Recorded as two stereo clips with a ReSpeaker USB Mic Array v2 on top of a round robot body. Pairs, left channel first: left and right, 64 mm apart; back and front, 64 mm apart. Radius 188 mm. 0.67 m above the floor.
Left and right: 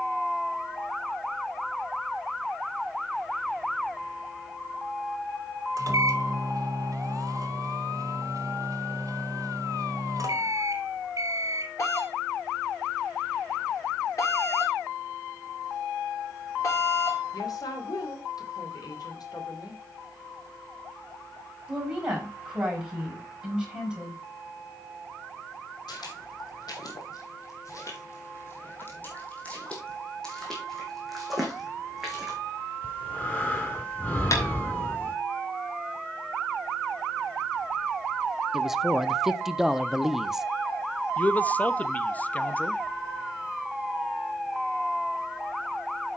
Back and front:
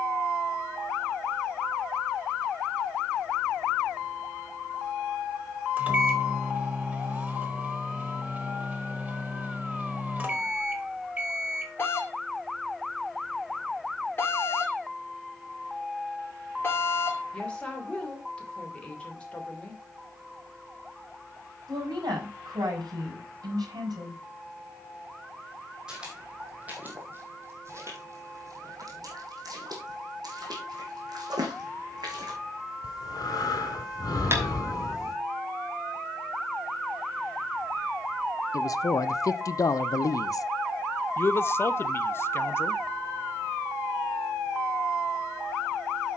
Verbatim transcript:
Yes, I will, declared the agent stubbornly. Florina, cried he, enchanted. It was for the fifty dollar valise. You have assaulted me, you scoundrel.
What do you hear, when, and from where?
5.8 s a microwave: 65° right, 1.9 m
11.8 s a doorbell: 125° left, 4 m
17.3 s a woman speaking: 105° left, 3 m
21.7 s a woman speaking: 15° right, 5 m
25.9 s footsteps: 75° left, 2 m; by 32.4 s 10° right, 3 m
32.8 s breathing: 155° left, 1.3 m
34.3 s tapping: 50° left, 2.5 m
38.5 s a man speaking: 175° right, 0.7 m
41.2 s a man speaking: 145° left, 0.8 m